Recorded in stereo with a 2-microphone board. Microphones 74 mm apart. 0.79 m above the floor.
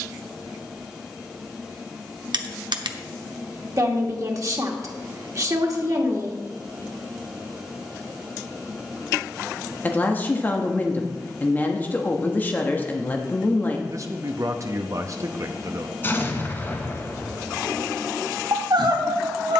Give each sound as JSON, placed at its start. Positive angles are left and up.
{"t": 2.3, "sound": "crushing", "side_deg": -80, "distance_m": 0.8}
{"t": 3.8, "sound": "a woman speaking", "side_deg": -45, "distance_m": 1.6}
{"t": 9.8, "sound": "a woman speaking", "side_deg": 25, "distance_m": 1.1}
{"t": 13.9, "sound": "a man speaking", "side_deg": -45, "distance_m": 0.8}
{"t": 16.0, "sound": "an explosion", "side_deg": 30, "distance_m": 1.2}
{"t": 18.5, "sound": "crying", "side_deg": -80, "distance_m": 1.1}